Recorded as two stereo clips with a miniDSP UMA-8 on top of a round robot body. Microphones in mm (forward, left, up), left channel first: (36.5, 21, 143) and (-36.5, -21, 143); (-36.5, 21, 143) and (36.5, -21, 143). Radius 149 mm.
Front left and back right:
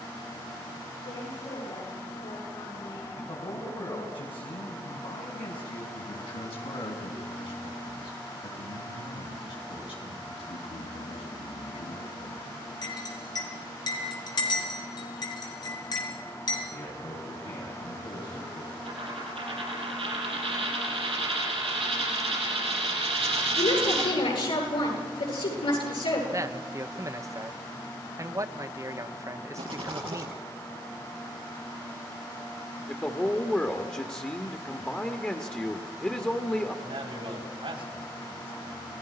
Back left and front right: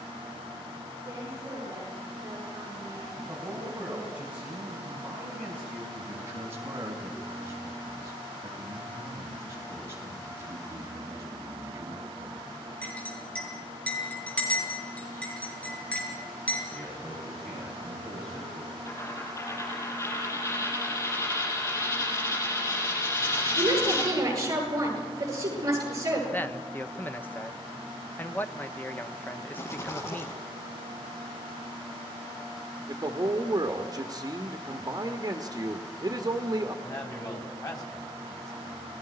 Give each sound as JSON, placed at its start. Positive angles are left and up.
{"t": 1.0, "sound": "a woman speaking", "azimuth_deg": 20, "distance_m": 9.5}
{"t": 3.1, "sound": "a man speaking", "azimuth_deg": 45, "distance_m": 5.0}
{"t": 6.0, "sound": "a man speaking", "azimuth_deg": 30, "distance_m": 4.5}
{"t": 12.8, "sound": "a clink", "azimuth_deg": 75, "distance_m": 5.0}
{"t": 16.7, "sound": "a man speaking", "azimuth_deg": 65, "distance_m": 9.5}
{"t": 18.9, "sound": "a dropped coin", "azimuth_deg": -155, "distance_m": 7.5}
{"t": 23.6, "sound": "a woman speaking", "azimuth_deg": 20, "distance_m": 9.5}
{"t": 26.3, "sound": "a man speaking", "azimuth_deg": -160, "distance_m": 1.4}
{"t": 29.5, "sound": "a rattle", "azimuth_deg": -155, "distance_m": 8.0}
{"t": 32.9, "sound": "a man speaking", "azimuth_deg": -40, "distance_m": 1.6}
{"t": 36.8, "sound": "a man speaking", "azimuth_deg": -170, "distance_m": 5.0}